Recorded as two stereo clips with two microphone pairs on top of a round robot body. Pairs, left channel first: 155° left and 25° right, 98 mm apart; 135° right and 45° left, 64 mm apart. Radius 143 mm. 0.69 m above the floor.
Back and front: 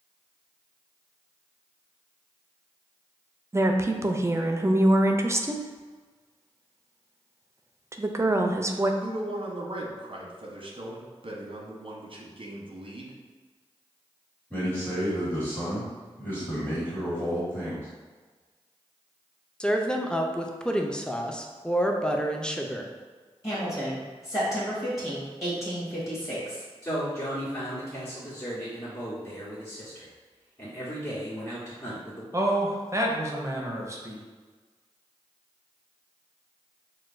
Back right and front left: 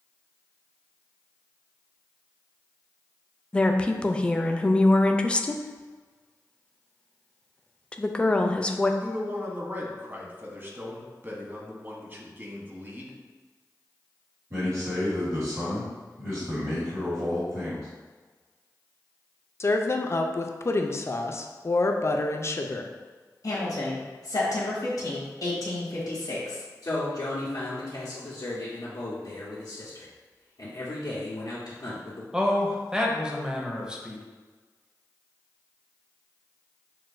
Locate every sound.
3.5 s a woman speaking: 60° right, 0.5 m
9.0 s a man speaking: 10° right, 1.0 m
14.5 s a man speaking: 70° left, 1.6 m
19.6 s a woman speaking: 120° right, 0.6 m
23.4 s a woman speaking: 150° right, 1.5 m
26.8 s a man speaking: 140° right, 1.9 m
32.3 s a man speaking: 20° right, 0.9 m